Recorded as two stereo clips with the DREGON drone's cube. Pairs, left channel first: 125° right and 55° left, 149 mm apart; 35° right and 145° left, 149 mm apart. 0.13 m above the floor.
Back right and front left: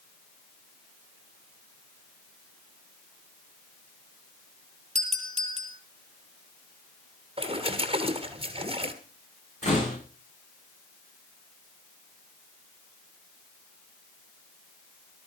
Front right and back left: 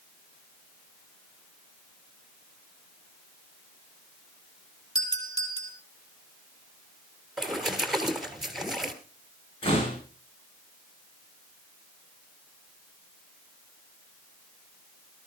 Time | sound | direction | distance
5.0 | a doorbell | 25° left | 3 m
7.4 | a splash | 55° left | 2 m
9.6 | a door slam | 90° right | 7.5 m